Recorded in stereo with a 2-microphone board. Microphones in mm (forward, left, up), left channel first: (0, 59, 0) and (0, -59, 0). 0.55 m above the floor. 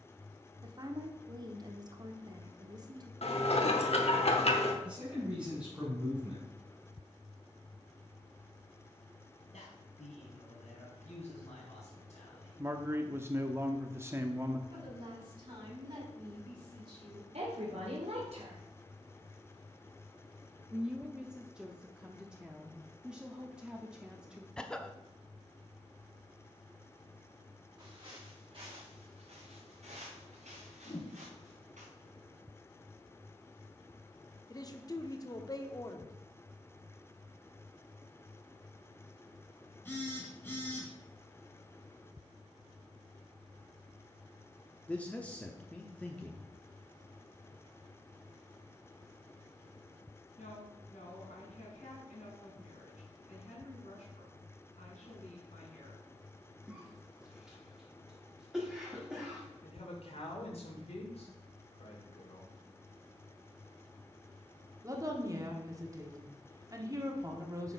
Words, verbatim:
The farmer gleaned at his cornbed and listened to birds. The second reason is for movement. That being over there abuses my hospitality. Marguerite was no longer the same woman. For the last time, let me beseech you. Everybody liked her. When you and Missus Joseph come to town, we shall hope to have a chance to... It is your duty to obey orders. This has set me thinking. No, no, I have had enough of marriage. And Henry Rushbrook, I shall leave my heir. I'd have a cow and some pigs, cried the girl. La Damiere hesitated, and hereupon arose a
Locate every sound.
0.6 s a woman speaking: 35° right (ahead or behind), 1.1 m
3.2 s dishes clattering: 60° left (ahead or behind), 1.0 m
4.8 s a man speaking: 15° right (ahead or behind), 3 m
9.5 s a man speaking: 70° left (ahead or behind), 3.5 m
12.6 s a man speaking: 20° right (ahead or behind), 0.7 m
14.7 s a woman speaking: 40° right (ahead or behind), 4 m
17.3 s a woman speaking: 65° right (ahead or behind), 1.8 m
20.7 s a woman speaking: 5° right (ahead or behind), 0.7 m
24.6 s a cough: 10° left (ahead or behind), 0.7 m
27.8 s footsteps: 35° right (ahead or behind), 3 m; by 31.9 s 80° right, 3.5 m
30.9 s a whoosh: 65° left (ahead or behind), 2.5 m
34.5 s a man speaking: 30° left (ahead or behind), 0.9 m
39.9 s a phone buzzing: 20° left (ahead or behind), 2.5 m
44.9 s a man speaking: 10° left (ahead or behind), 0.8 m
50.4 s a woman speaking: 80° left, 4.5 m
56.7 s a cough: 5° right (ahead or behind), 1.3 m
59.6 s a man speaking: 60° left (ahead or behind), 2.5 m
64.8 s a woman speaking: 30° right (ahead or behind), 1.3 m